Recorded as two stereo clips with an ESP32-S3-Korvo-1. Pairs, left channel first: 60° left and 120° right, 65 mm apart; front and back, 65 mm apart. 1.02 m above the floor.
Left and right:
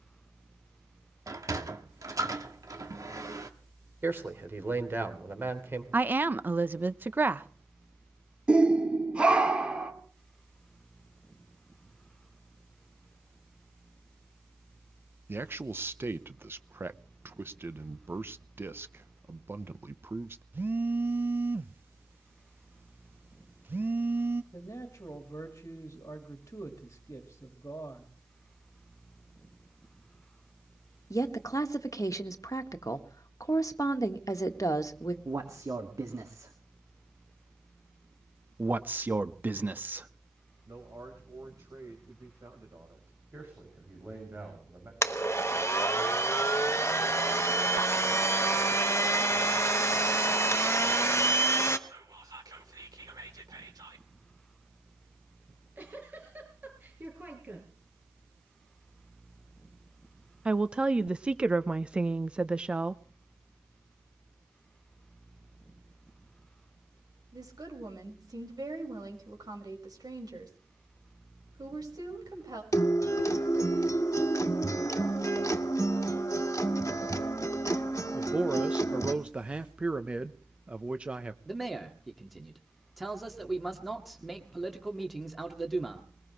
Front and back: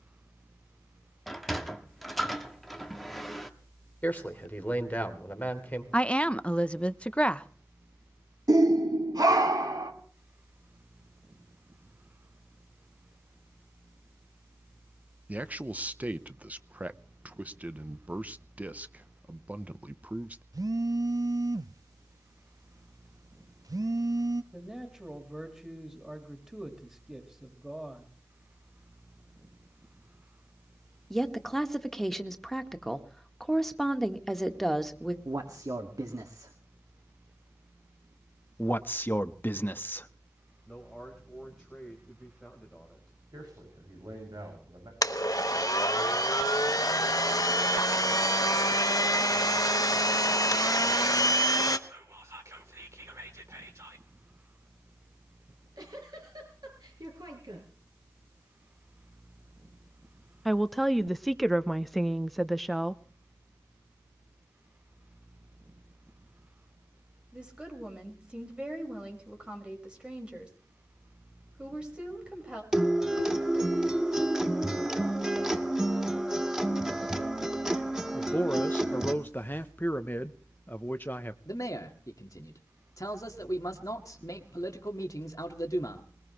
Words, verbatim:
Scarcely had he lain down when a man came. I am Elizabeth DeGraff. The actual state of this cracked, twisted, and burst disc abundantly proves the natural virtues are gratuitous gifts of God. Yet the classification is practical, corresponding as it does with what's your business? What's your business? No art or trade could be founded on it. Scarcely had he lain down on the mat. You're quite good. I will tell you the secret of my singing, said the shell. This good woman seemed very willing to accommodate the strangers, who were soon compelled. Before us arose the half-pyramid, of which I have... The mayor, he continued, tells us that we must not make political meetings out of the Duma.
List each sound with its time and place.
1.3 s a sliding door: 90° right, 1.3 m
4.0 s a man speaking: 65° right, 3 m
5.9 s a woman speaking: 65° right, 0.7 m
8.5 s a shout: 165° left, 2.5 m
15.3 s a man speaking: 130° right, 0.8 m
20.5 s a phone buzzing: 175° right, 0.6 m
24.5 s a man speaking: 100° left, 2 m
31.1 s a woman speaking: 85° left, 1.5 m
35.2 s a man speaking: 155° right, 2 m
38.6 s a man speaking: 60° right, 1.1 m
40.7 s a man speaking: 85° right, 4 m
43.3 s a man speaking: straight behind, 6.5 m
45.0 s a blender: 15° left, 1.1 m
51.9 s whispering: 135° right, 3 m
55.5 s a giggle: straight behind, 5.5 m
60.5 s a woman speaking: 85° right, 0.6 m
67.3 s a woman speaking: 105° right, 5.5 m
72.7 s a guitar: 100° left, 1.6 m
78.1 s a man speaking: 50° right, 0.7 m
81.5 s a man speaking: 30° right, 1.8 m